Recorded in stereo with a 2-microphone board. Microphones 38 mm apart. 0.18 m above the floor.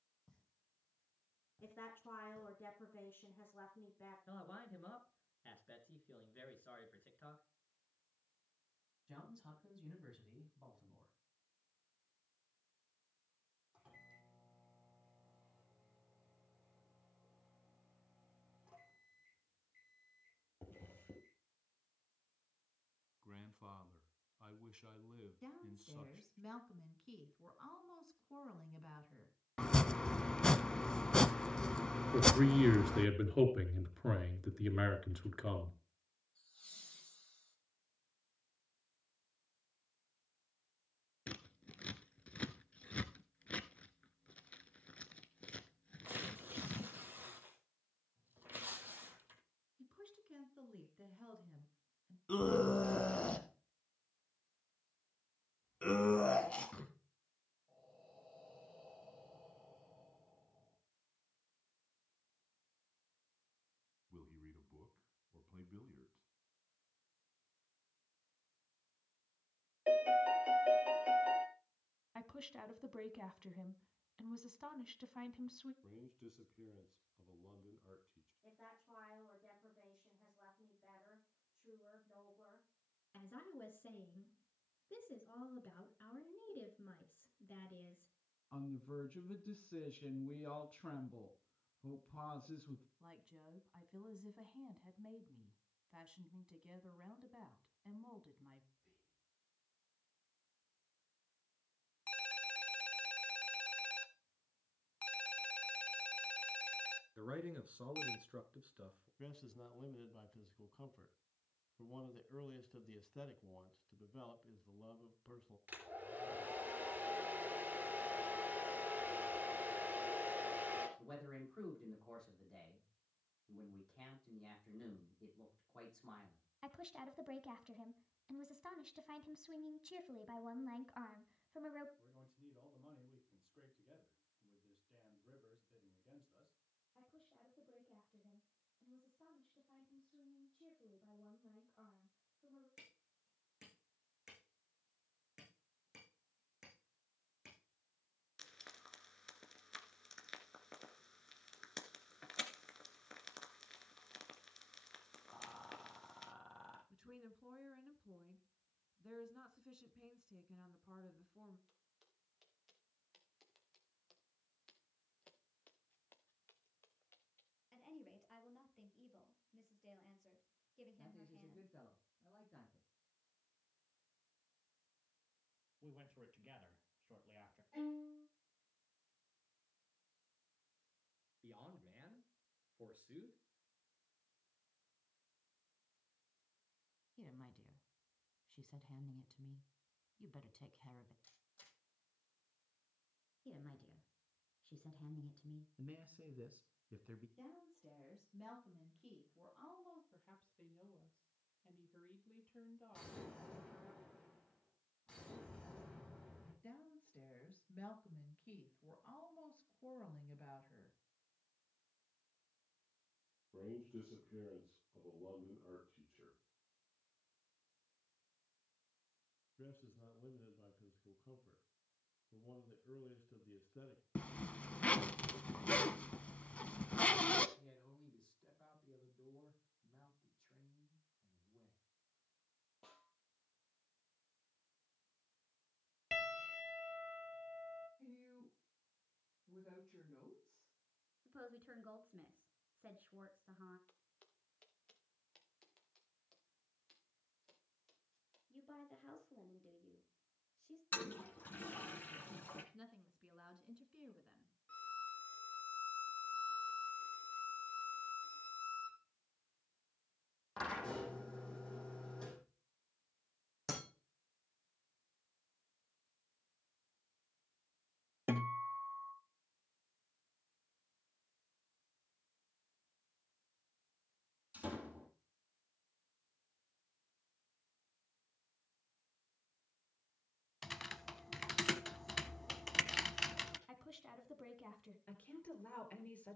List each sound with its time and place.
0.3 s a pop: 15° left (ahead or behind), 4 m
1.6 s a woman speaking: 55° left (ahead or behind), 2 m
4.3 s a man speaking: 45° left (ahead or behind), 3 m
9.1 s a man speaking: 15° right (ahead or behind), 7.5 m
13.7 s a microwave: 25° right (ahead or behind), 4.5 m
20.6 s a zipper: 55° left (ahead or behind), 3.5 m
23.2 s a man speaking: 20° right (ahead or behind), 1.1 m
25.4 s a woman speaking: 10° left (ahead or behind), 2 m
29.6 s chopping: 20° left (ahead or behind), 0.6 m
32.1 s a man speaking: 5° right (ahead or behind), 2 m
36.4 s laughter: 20° left (ahead or behind), 5 m
41.3 s scissors: 35° left (ahead or behind), 0.8 m
46.0 s tearing paper: 55° right (ahead or behind), 1.6 m
49.8 s a woman speaking: 30° right (ahead or behind), 2.5 m
52.3 s a scream: 30° left (ahead or behind), 1.8 m
57.7 s breathing: centre (ahead or behind), 6 m
64.1 s a man speaking: 25° right (ahead or behind), 1.3 m
69.9 s a piano: 35° right (ahead or behind), 1.2 m
72.2 s a woman speaking: 20° right (ahead or behind), 1.1 m
75.8 s a man speaking: 15° right (ahead or behind), 1.2 m
78.4 s a woman speaking: 5° right (ahead or behind), 9.5 m
83.1 s a woman speaking: 50° left (ahead or behind), 2 m
88.5 s a woman speaking: 35° left (ahead or behind), 1.3 m
93.0 s a woman speaking: 25° right (ahead or behind), 1.6 m
98.8 s whispering: 5° right (ahead or behind), 9.5 m
102.1 s a ringtone: 30° left (ahead or behind), 0.6 m
107.2 s a man speaking: 40° right (ahead or behind), 1.7 m
109.2 s a man speaking: 15° left (ahead or behind), 1.0 m
115.7 s a hair dryer: 50° right (ahead or behind), 3 m
121.0 s a man speaking: 15° left (ahead or behind), 7 m
126.6 s a woman speaking: 20° right (ahead or behind), 1.0 m
132.0 s a man speaking: 10° right (ahead or behind), 6.5 m
136.9 s a woman speaking: 10° left (ahead or behind), 5 m
142.8 s hammering: 15° right (ahead or behind), 9 m
148.4 s frying: 10° left (ahead or behind), 1.2 m
155.3 s a rattle: centre (ahead or behind), 4 m
156.9 s a woman speaking: 20° right (ahead or behind), 1.6 m
161.7 s footsteps: 10° right (ahead or behind), 4 m; by 167.5 s 70° left (ahead or behind), 1.6 m
167.7 s a woman speaking: centre (ahead or behind), 3.5 m
171.0 s a man speaking: 30° left (ahead or behind), 6 m
175.8 s a man speaking: 30° right (ahead or behind), 3.5 m
177.7 s a violin: centre (ahead or behind), 9 m
181.4 s a man speaking: 40° right (ahead or behind), 2.5 m
187.2 s a woman speaking: 20° left (ahead or behind), 1.1 m
191.2 s a camera shutter: 40° left (ahead or behind), 3 m
193.4 s a woman speaking: 30° left (ahead or behind), 3 m
195.8 s a man speaking: 45° right (ahead or behind), 1.6 m
197.4 s a woman speaking: 10° right (ahead or behind), 5 m
200.1 s a woman speaking: 30° left (ahead or behind), 4 m
202.9 s an explosion: 20° left (ahead or behind), 8.5 m
206.6 s a woman speaking: 35° left (ahead or behind), 3.5 m
213.5 s a man speaking: 5° right (ahead or behind), 6 m
219.6 s a man speaking: 55° left (ahead or behind), 2 m
224.2 s a zipper: 35° left (ahead or behind), 0.6 m
227.6 s a man speaking: 15° left (ahead or behind), 7.5 m
232.8 s a snare drum: 5° left (ahead or behind), 4 m
236.1 s a piano: 5° right (ahead or behind), 1.1 m
238.0 s a woman speaking: 5° left (ahead or behind), 9.5 m
241.2 s a woman speaking: 45° right (ahead or behind), 2 m
243.9 s footsteps: 45° left (ahead or behind), 1.5 m; by 248.4 s 5° left (ahead or behind), 6 m
248.5 s a woman speaking: 15° left (ahead or behind), 4 m
250.9 s a toilet flushing: 50° left (ahead or behind), 2.5 m
252.7 s a woman speaking: 20° right (ahead or behind), 2.5 m
254.7 s a violin: 40° left (ahead or behind), 1.6 m
260.6 s a drill: 15° left (ahead or behind), 5 m
263.7 s breaking glass: 5° right (ahead or behind), 4.5 m
268.3 s a guitar: 65° right (ahead or behind), 1.6 m
274.5 s a door slam: 40° right (ahead or behind), 3 m
280.6 s typing on a keyboard: 5° left (ahead or behind), 0.8 m
283.7 s a woman speaking: 5° right (ahead or behind), 1.9 m
285.1 s a woman speaking: 40° left (ahead or behind), 3 m